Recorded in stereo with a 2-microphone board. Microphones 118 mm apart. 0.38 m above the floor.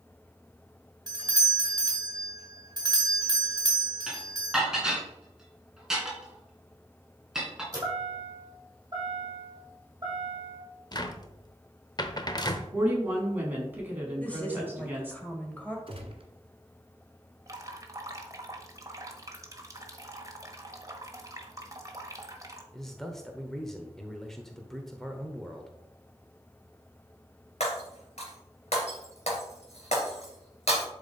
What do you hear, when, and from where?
1.1 s a doorbell: 35° right (ahead or behind), 1.8 m
4.1 s dishes clattering: 5° right (ahead or behind), 3.5 m
7.7 s a chime: 25° right (ahead or behind), 5 m
10.9 s a cupboard door: 35° left (ahead or behind), 0.8 m
12.7 s a woman speaking: 15° right (ahead or behind), 3.5 m
14.2 s a woman speaking: 15° left (ahead or behind), 2 m
15.9 s a gunshot: 50° right (ahead or behind), 1.6 m
17.5 s dripping: 30° right (ahead or behind), 1.2 m
22.7 s a man speaking: 5° left (ahead or behind), 1.0 m
27.6 s breaking glass: 65° left (ahead or behind), 3 m